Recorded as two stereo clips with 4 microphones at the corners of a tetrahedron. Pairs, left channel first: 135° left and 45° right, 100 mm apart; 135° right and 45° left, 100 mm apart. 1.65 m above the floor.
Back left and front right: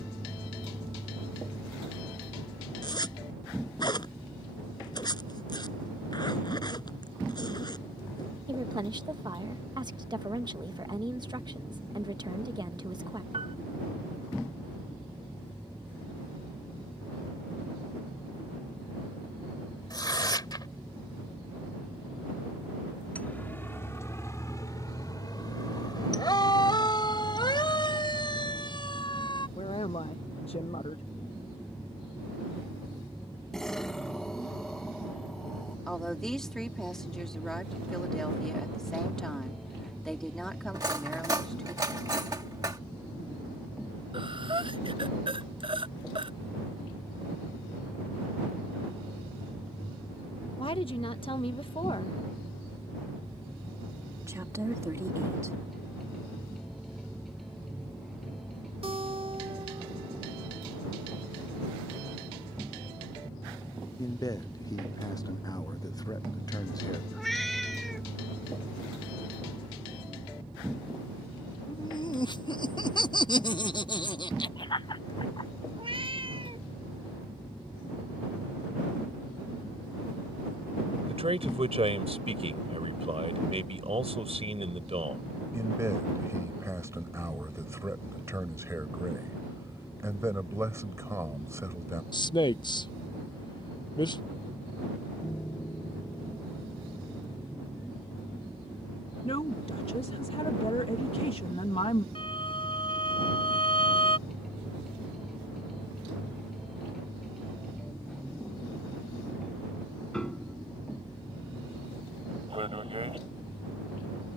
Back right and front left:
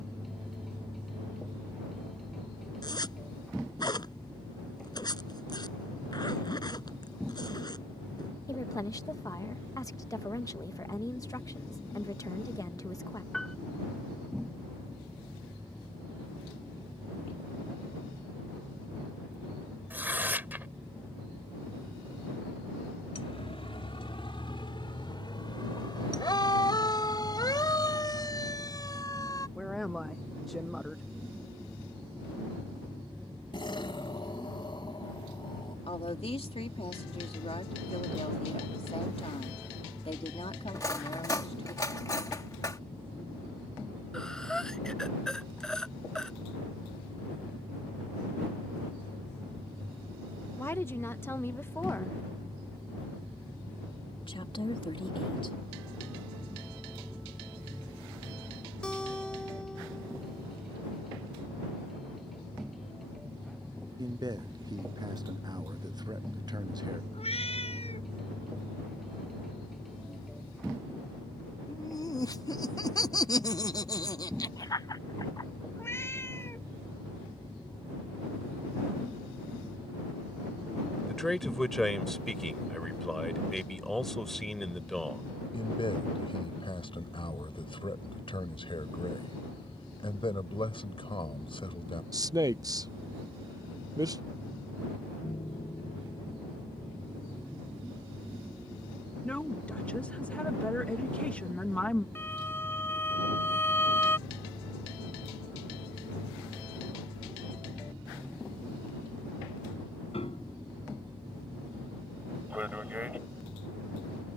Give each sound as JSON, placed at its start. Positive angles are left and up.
{"t": 2.8, "sound": "a zipper", "azimuth_deg": 180}
{"t": 8.5, "sound": "a woman speaking", "azimuth_deg": -85}
{"t": 13.3, "sound": "a piano", "azimuth_deg": -50}
{"t": 19.9, "sound": "tearing paper", "azimuth_deg": 105}
{"t": 23.1, "sound": "a siren", "azimuth_deg": -150}
{"t": 29.6, "sound": "a woman speaking", "azimuth_deg": 135}
{"t": 33.5, "sound": "an explosion", "azimuth_deg": -140}
{"t": 35.9, "sound": "a woman speaking", "azimuth_deg": -140}
{"t": 40.7, "sound": "cutlery clinking", "azimuth_deg": -90}
{"t": 44.1, "sound": "breathing", "azimuth_deg": -50}
{"t": 50.6, "sound": "a woman speaking", "azimuth_deg": 160}
{"t": 54.3, "sound": "a woman speaking", "azimuth_deg": -105}
{"t": 58.8, "sound": "a guitar", "azimuth_deg": -55}
{"t": 64.0, "sound": "a man speaking", "azimuth_deg": 85}
{"t": 67.1, "sound": "a cat meowing", "azimuth_deg": -135}
{"t": 71.7, "sound": "laughter", "azimuth_deg": 175}
{"t": 75.8, "sound": "a cat meowing", "azimuth_deg": -70}
{"t": 81.1, "sound": "a man speaking", "azimuth_deg": -50}
{"t": 85.5, "sound": "a man speaking", "azimuth_deg": -105}
{"t": 92.1, "sound": "a man speaking", "azimuth_deg": 95}
{"t": 95.2, "sound": "a piano", "azimuth_deg": -165}
{"t": 99.2, "sound": "a woman speaking", "azimuth_deg": 150}
{"t": 102.2, "sound": "a violin", "azimuth_deg": 160}
{"t": 110.1, "sound": "a piano", "azimuth_deg": -145}
{"t": 112.5, "sound": "a man speaking", "azimuth_deg": -30}